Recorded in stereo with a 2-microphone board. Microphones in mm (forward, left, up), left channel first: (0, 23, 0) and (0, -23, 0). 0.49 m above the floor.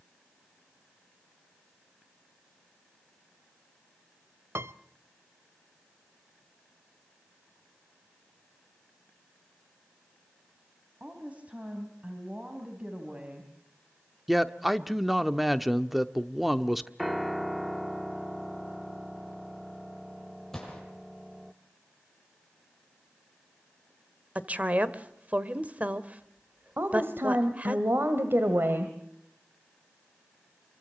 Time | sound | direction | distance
4.5 | a piano | 80° right | 0.8 m
11.0 | a woman speaking | 30° right (ahead or behind) | 3.5 m
14.3 | a man speaking | 5° right (ahead or behind) | 0.9 m
17.0 | a piano | centre (ahead or behind) | 1.0 m
20.5 | a gunshot | 10° left (ahead or behind) | 7.5 m
24.4 | a woman speaking | 35° right (ahead or behind) | 1.5 m
26.8 | a woman speaking | 65° right (ahead or behind) | 2 m